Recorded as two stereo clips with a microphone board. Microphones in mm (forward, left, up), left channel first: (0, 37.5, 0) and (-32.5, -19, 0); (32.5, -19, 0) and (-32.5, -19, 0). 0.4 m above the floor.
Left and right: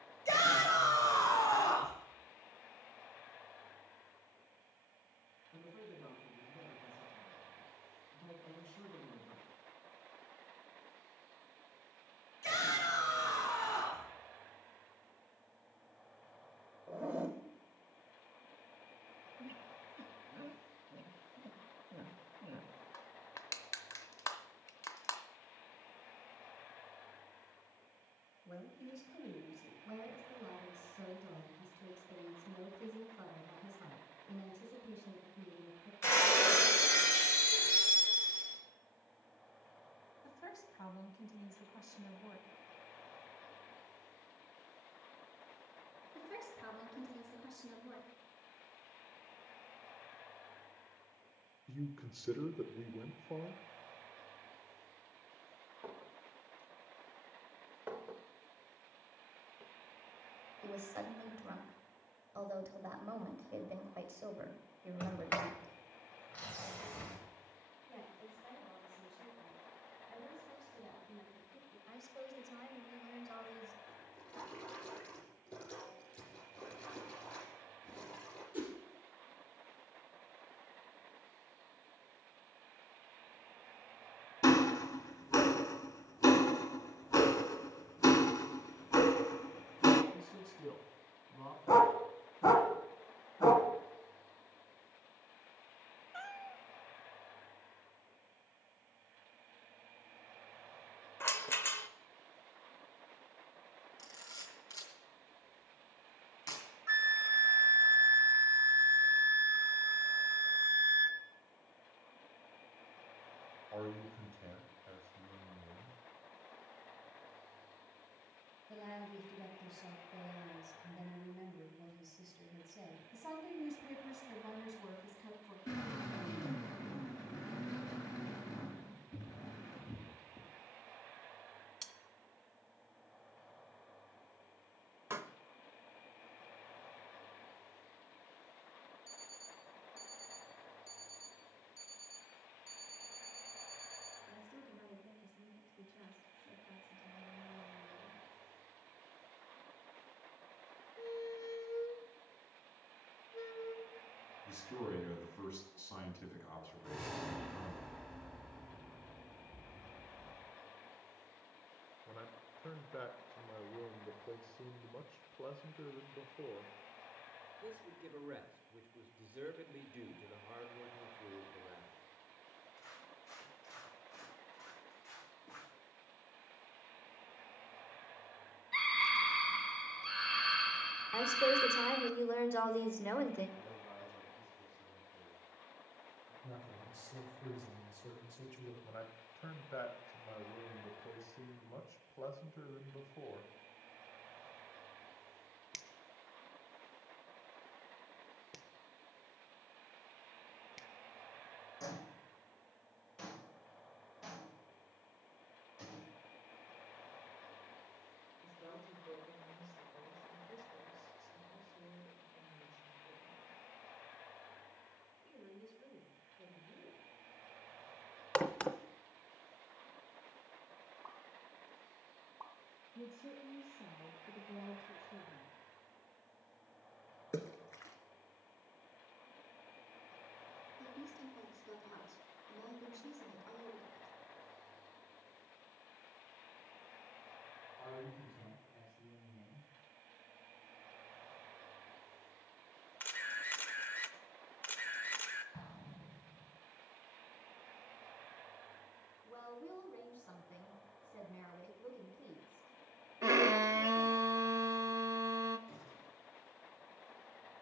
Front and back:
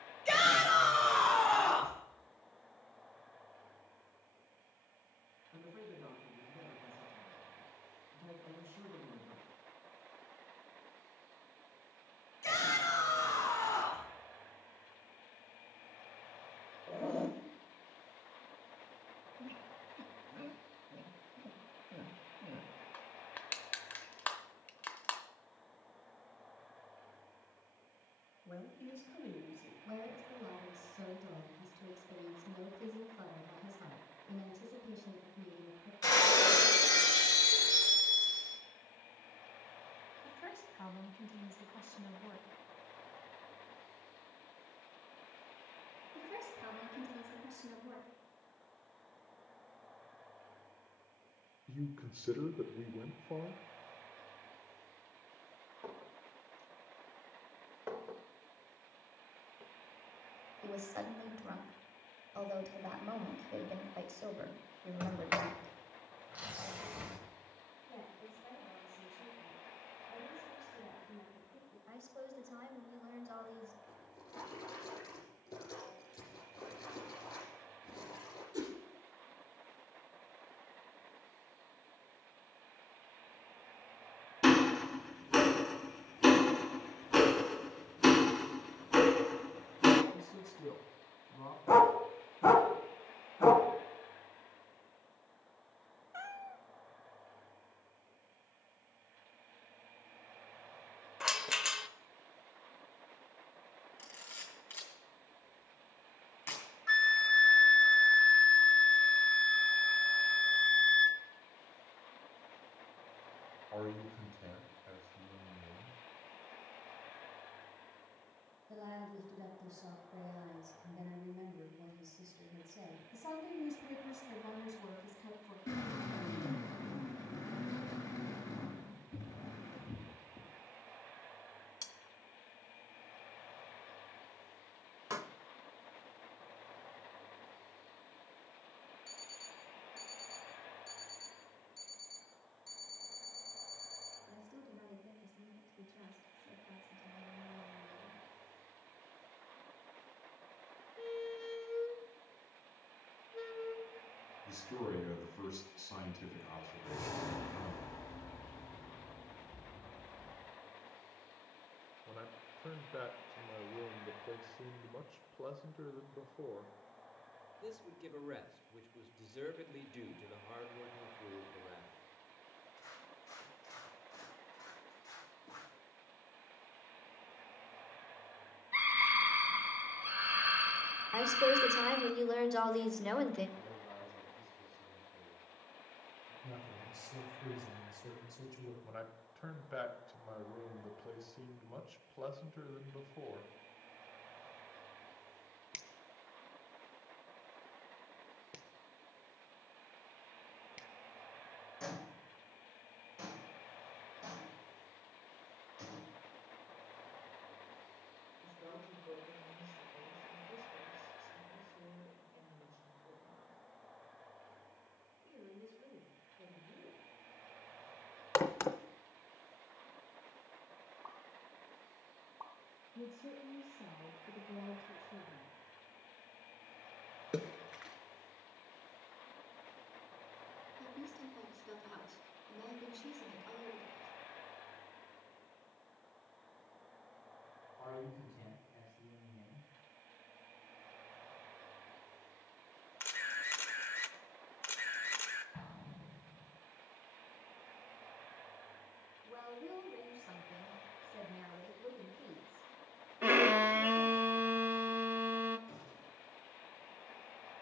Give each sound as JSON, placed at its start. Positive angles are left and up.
{"t": 0.2, "sound": "a shout", "azimuth_deg": 80, "distance_m": 2.0}
{"t": 5.5, "sound": "a man speaking", "azimuth_deg": 135, "distance_m": 4.0}
{"t": 12.4, "sound": "a shout", "azimuth_deg": 25, "distance_m": 6.5}
{"t": 16.9, "sound": "a zipper", "azimuth_deg": -65, "distance_m": 1.4}
{"t": 19.4, "sound": "a squeak", "azimuth_deg": -165, "distance_m": 1.3}
{"t": 22.9, "sound": "crushing", "azimuth_deg": 50, "distance_m": 0.8}
{"t": 28.4, "sound": "a woman speaking", "azimuth_deg": 45, "distance_m": 3.0}
{"t": 29.8, "sound": "a woman speaking", "azimuth_deg": -175, "distance_m": 3.5}
{"t": 36.0, "sound": "breaking glass", "azimuth_deg": 15, "distance_m": 2.5}
{"t": 40.2, "sound": "a woman speaking", "azimuth_deg": 45, "distance_m": 2.5}
{"t": 46.1, "sound": "a woman speaking", "azimuth_deg": 150, "distance_m": 6.5}
{"t": 51.7, "sound": "a man speaking", "azimuth_deg": 155, "distance_m": 0.8}
{"t": 55.8, "sound": "a clink", "azimuth_deg": -165, "distance_m": 0.8}
{"t": 60.6, "sound": "a woman speaking", "azimuth_deg": -160, "distance_m": 2.0}
{"t": 65.0, "sound": "a sliding door", "azimuth_deg": 120, "distance_m": 2.5}
{"t": 67.9, "sound": "a woman speaking", "azimuth_deg": -10, "distance_m": 3.0}
{"t": 71.9, "sound": "a woman speaking", "azimuth_deg": 145, "distance_m": 2.0}
{"t": 73.9, "sound": "a drawer", "azimuth_deg": -5, "distance_m": 6.5}
{"t": 78.5, "sound": "a whoosh", "azimuth_deg": 175, "distance_m": 4.0}
{"t": 84.4, "sound": "ticking", "azimuth_deg": 85, "distance_m": 0.6}
{"t": 90.1, "sound": "a man speaking", "azimuth_deg": -10, "distance_m": 3.5}
{"t": 91.7, "sound": "a dog barking", "azimuth_deg": 40, "distance_m": 1.7}
{"t": 96.1, "sound": "a cat meowing", "azimuth_deg": 145, "distance_m": 0.8}
{"t": 101.2, "sound": "a rattle", "azimuth_deg": 100, "distance_m": 0.7}
{"t": 104.0, "sound": "a camera shutter", "azimuth_deg": 50, "distance_m": 3.0}
{"t": 106.9, "sound": "a flute", "azimuth_deg": -80, "distance_m": 0.9}
{"t": 113.7, "sound": "a man speaking", "azimuth_deg": -155, "distance_m": 2.0}
{"t": 118.7, "sound": "a woman speaking", "azimuth_deg": 150, "distance_m": 6.5}
{"t": 123.1, "sound": "a woman speaking", "azimuth_deg": -20, "distance_m": 2.5}
{"t": 125.7, "sound": "a drill", "azimuth_deg": 30, "distance_m": 7.5}
{"t": 131.8, "sound": "cutlery clinking", "azimuth_deg": -25, "distance_m": 0.7}
{"t": 135.1, "sound": "a pop", "azimuth_deg": -160, "distance_m": 0.7}
{"t": 139.1, "sound": "an alarm clock", "azimuth_deg": 85, "distance_m": 1.8}
{"t": 144.3, "sound": "a woman speaking", "azimuth_deg": 170, "distance_m": 4.5}
{"t": 151.0, "sound": "a squeak", "azimuth_deg": 80, "distance_m": 0.6}
{"t": 154.4, "sound": "a man speaking", "azimuth_deg": 15, "distance_m": 3.5}
{"t": 156.8, "sound": "a whoosh", "azimuth_deg": -25, "distance_m": 1.5}
{"t": 162.1, "sound": "a man speaking", "azimuth_deg": 115, "distance_m": 0.8}
{"t": 167.6, "sound": "a man speaking", "azimuth_deg": -105, "distance_m": 1.3}
{"t": 172.8, "sound": "footsteps", "azimuth_deg": 25, "distance_m": 7.5}
{"t": 178.7, "sound": "a scream", "azimuth_deg": 145, "distance_m": 1.7}
{"t": 181.1, "sound": "a woman speaking", "azimuth_deg": 75, "distance_m": 1.2}
{"t": 183.6, "sound": "a man speaking", "azimuth_deg": 15, "distance_m": 4.0}
{"t": 186.4, "sound": "a man speaking", "azimuth_deg": 5, "distance_m": 6.5}
{"t": 188.8, "sound": "a man speaking", "azimuth_deg": 95, "distance_m": 1.7}
{"t": 195.7, "sound": "a finger snap", "azimuth_deg": 160, "distance_m": 0.9}
{"t": 201.8, "sound": "footsteps", "azimuth_deg": 80, "distance_m": 1.3}
{"t": 208.4, "sound": "a woman speaking", "azimuth_deg": 150, "distance_m": 6.0}
{"t": 215.2, "sound": "a woman speaking", "azimuth_deg": 140, "distance_m": 5.5}
{"t": 218.3, "sound": "a crack", "azimuth_deg": 0, "distance_m": 0.6}
{"t": 221.0, "sound": "a pop", "azimuth_deg": 165, "distance_m": 1.4}
{"t": 222.9, "sound": "a woman speaking", "azimuth_deg": 30, "distance_m": 5.5}
{"t": 227.3, "sound": "a splash", "azimuth_deg": 105, "distance_m": 1.4}
{"t": 230.8, "sound": "a woman speaking", "azimuth_deg": 90, "distance_m": 3.5}
{"t": 237.8, "sound": "a man speaking", "azimuth_deg": 0, "distance_m": 3.5}
{"t": 243.0, "sound": "a camera shutter", "azimuth_deg": 20, "distance_m": 0.6}
{"t": 245.5, "sound": "an explosion", "azimuth_deg": 60, "distance_m": 1.8}
{"t": 249.2, "sound": "a woman speaking", "azimuth_deg": 120, "distance_m": 3.0}
{"t": 253.2, "sound": "a violin", "azimuth_deg": -130, "distance_m": 0.6}
{"t": 255.7, "sound": "a gunshot", "azimuth_deg": 15, "distance_m": 5.0}